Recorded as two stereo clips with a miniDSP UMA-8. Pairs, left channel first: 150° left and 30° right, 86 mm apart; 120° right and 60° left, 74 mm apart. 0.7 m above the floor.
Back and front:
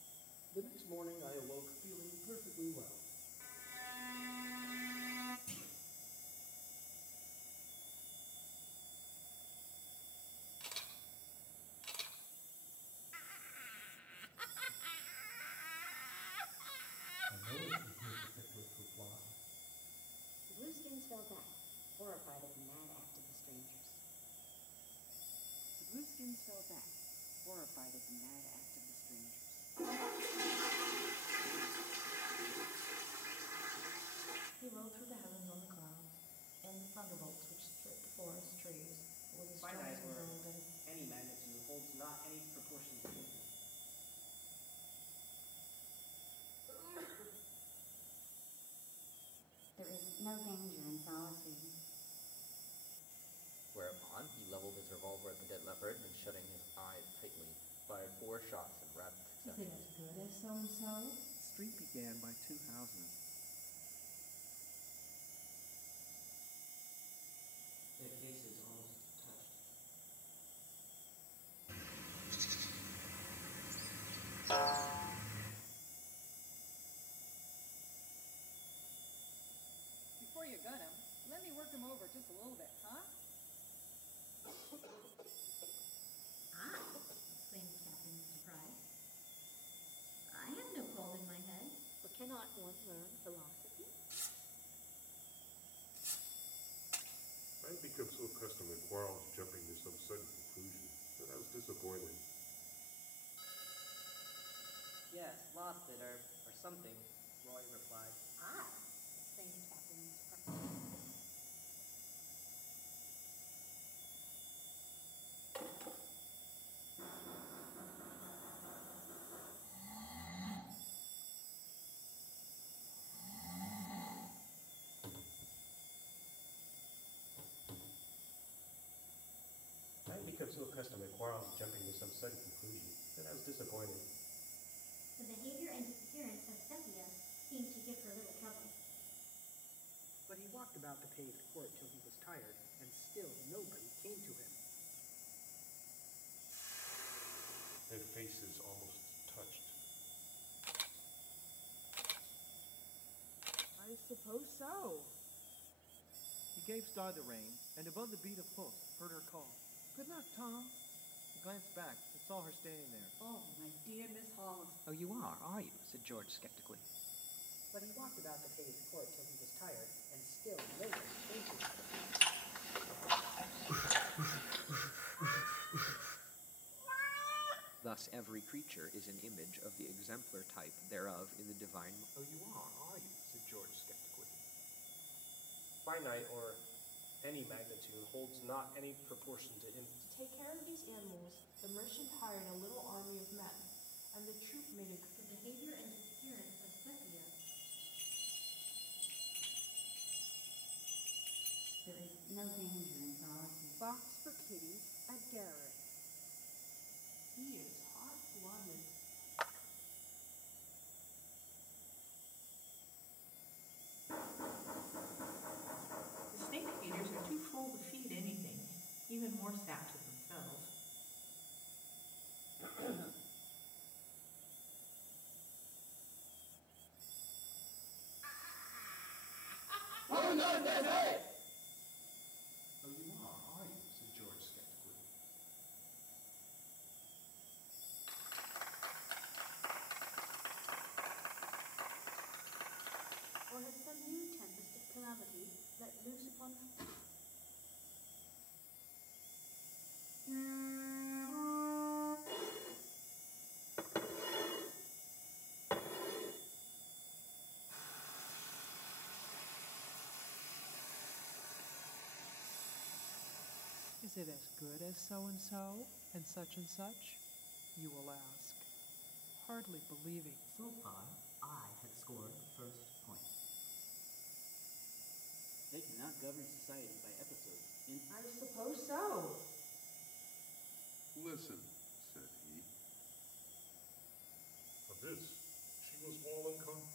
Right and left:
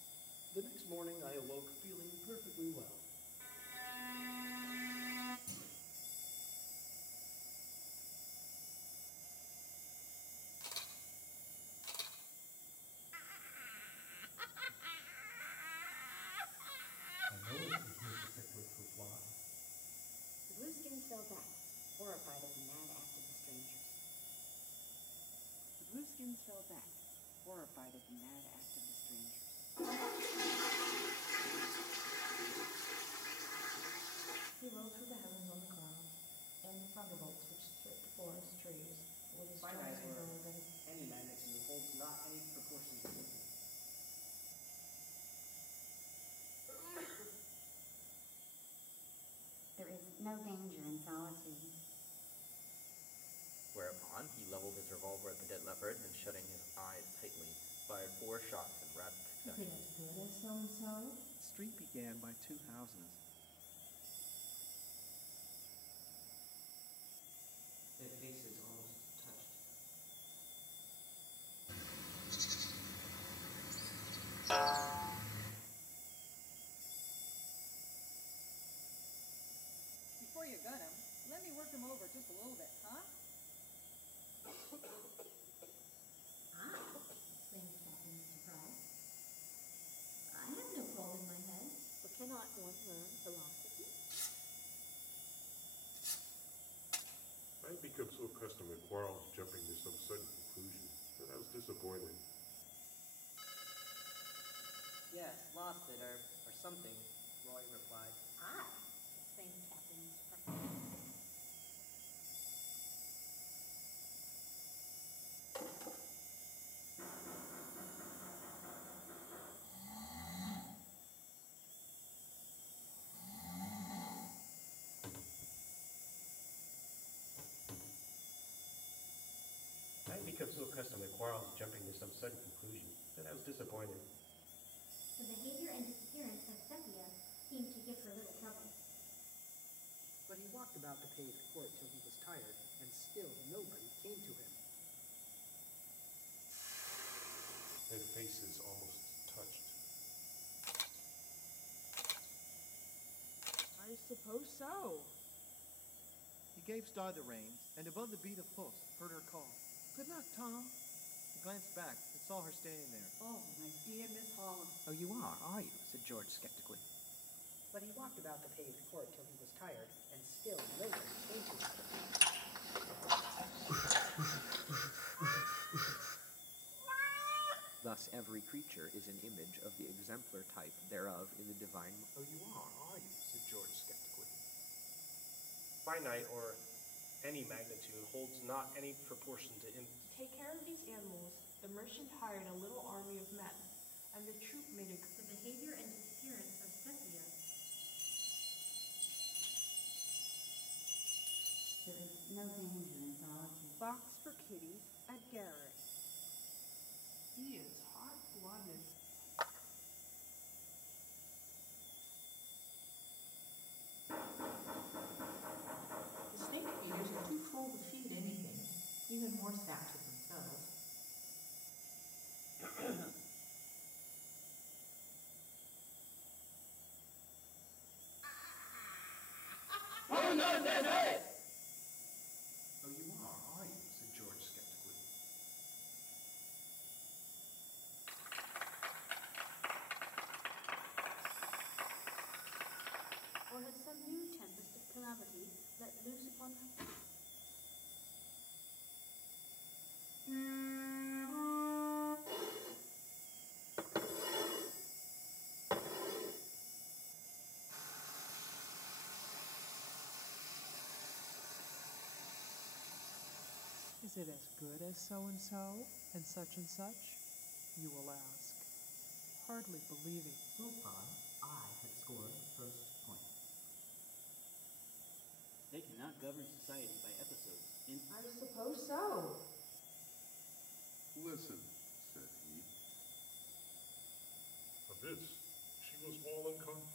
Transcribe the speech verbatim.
The next morning I awoke feeling perfectly well. I know it was here to pick with for why. The Blueskins fell back, horrified at the mad act of the strangers. The Blueskins fell back, horrified at the mad act of the strangers. He rode through the heavens on the clouds, and the thunderbolts which stripped forest trees with his finite word, any magnitude holds not any proportion to it. There is no danger in solitude. Whereupon he leveled his revolver at the dead leopard and, shutting his eyes tightly, fired four shots in rapid succession. Is it as good as so-and-so? The street began by two houses. Their faces almost touched. Before you gun him, let me work him over just a little bit, huh? Ah, exclaimed the captain in surprise. I have no cold in my head. But cannot one learn philosophy? I had become so accustomed to Quarles jumping to some sudden conclusion that I was disappointed. Yes, lost it, or, or something, Roy replied. Ah, exclaimed the captain in surprise. I had become so accustomed to Quarles jumping to some sudden conclusion that I was disappointed. The behavior and disappearance of Cynthia seemed to give her little trouble. But he walked about the paved court till he was tired, and still nobody came to him. Their faces almost touched. I suppose so. He gave Star the reins, and above the beat of hoofs, heard her call. Good luck, Tom. He glanced back and saw her standing there. Oh, my dear Miss Holland. Oh, you are, are you? Said George skeptically. But he walked about the paved court till he was tired, and still nobody came to him. Thus every creature is an image of the exemplar type thereof in the divine... Oh, you are, are you? Said George skeptically. Finite, or any magnitude, holds not any proportion to... In- to take care of these animals, the merchant hired a little army of men, and the troop made a... The behavior and disappearance of Cynthia. There is no danger in solitude. Box for kitties at Garrett. He is hot-blooded. The snake eaters are too full to feed anything, even more sap to themselves. Oh, no, that's it! Oh, you are, are you? Said George skeptically. Or has some new tempest of calamity let loose upon her? Is it as good as so-and-so and such and such? You will ask, hardly believing. So far, I had scored the first point. They cannot govern society by episodes. In I suppose so. Listen, said he. Abyss, she was all unconscious.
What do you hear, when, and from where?
0.5 s a man speaking: 155° left, 2.5 m; by 3.0 s 125° left, 4.5 m
3.4 s a violin: 20° left, 1.3 m
5.5 s a clunk: 70° left, 7.5 m
10.6 s a camera shutter: 130° right, 2.5 m
13.1 s laughter: 90° left, 0.7 m
17.3 s a man speaking: 145° left, 4 m
20.5 s a woman speaking: 120° left, 3 m
25.8 s a woman speaking: 165° right, 1.3 m
29.8 s a toilet flushing: 85° right, 1.5 m
34.6 s a woman speaking: 115° right, 5.5 m
39.6 s a man speaking: 85° left, 5.5 m
43.0 s a snare drum: 85° right, 5.5 m
46.7 s a sneeze: 40° right, 2 m
49.8 s a woman speaking: 125° left, 4 m
53.7 s a man speaking: 175° left, 1.9 m
59.4 s a woman speaking: 100° right, 6 m
61.4 s a man speaking: 10° right, 0.9 m
68.0 s a man speaking: 145° left, 8.5 m
71.7 s a bird: 90° right, 10 m
74.5 s a snare drum: 150° left, 0.9 m
80.2 s a woman speaking: 155° right, 1.5 m
84.4 s a cough: 170° right, 4.5 m
86.5 s a woman speaking: 70° left, 7 m
92.0 s a woman speaking: 65° left, 1.7 m
94.1 s tearing paper: 85° right, 3 m
97.6 s a man speaking: 165° right, 2.5 m
103.4 s a ringtone: 155° left, 8 m
105.1 s a man speaking: 85° right, 4 m
108.4 s a woman speaking: 75° right, 3 m
110.5 s an explosion: straight behind, 2.5 m
115.5 s a crack: 135° right, 6.5 m
117.0 s knocking: 175° right, 9.5 m
119.6 s snoring: 140° right, 4.5 m
125.0 s a cupboard door: 30° right, 0.9 m
130.1 s a man speaking: 175° left, 4 m
135.2 s a woman speaking: 135° right, 7 m
140.3 s a man speaking: 85° left, 2.0 m
146.5 s frying: 100° left, 2.5 m
147.9 s a man speaking: 30° left, 2 m
150.6 s a camera shutter: 85° right, 0.5 m
153.8 s a woman speaking: 40° right, 0.8 m
156.6 s a man speaking: 10° right, 0.7 m
163.2 s a woman speaking: 90° left, 1.3 m
164.9 s a woman speaking: 95° right, 0.8 m
167.7 s a man speaking: 125° left, 3 m
170.6 s chewing: 75° left, 3.5 m
173.7 s breathing: 30° left, 2 m
175.2 s a cat meowing: 105° left, 2 m
177.8 s a man speaking: 65° left, 0.6 m
182.2 s a woman speaking: 90° right, 1.7 m
185.9 s a man speaking: 130° left, 1.9 m
190.0 s a woman speaking: 175° left, 4 m
195.2 s a woman speaking: 145° left, 7 m
197.4 s a bell: 80° left, 9.5 m
201.8 s a woman speaking: 110° right, 9.5 m
203.8 s a woman speaking: 60° right, 1.0 m
207.4 s a woman speaking: 170° left, 5.5 m
209.4 s a clap: 65° left, 0.6 m
214.1 s knocking: 115° left, 2 m
216.3 s a woman speaking: 85° left, 7.5 m
222.6 s a cough: 175° left, 4 m
228.2 s laughter: 145° right, 9 m
230.1 s a shout: 50° right, 1.4 m
232.8 s a woman speaking: 135° left, 7 m
238.1 s a clap: 175° left, 6.5 m
243.5 s a woman speaking: 75° right, 3 m
246.8 s a whoosh: 175° left, 1.1 m
250.3 s a flute: 65° right, 2.5 m
252.3 s dishes clattering: 95° left, 1.4 m
257.7 s frying: 100° left, 4 m
264.0 s a woman speaking: 45° left, 0.6 m
270.5 s a man speaking: 65° left, 4.5 m
275.7 s a man speaking: straight ahead, 1.4 m
278.1 s a woman speaking: 110° right, 6 m
281.1 s a man speaking: 60° left, 1.4 m
284.9 s a man speaking: 70° right, 3 m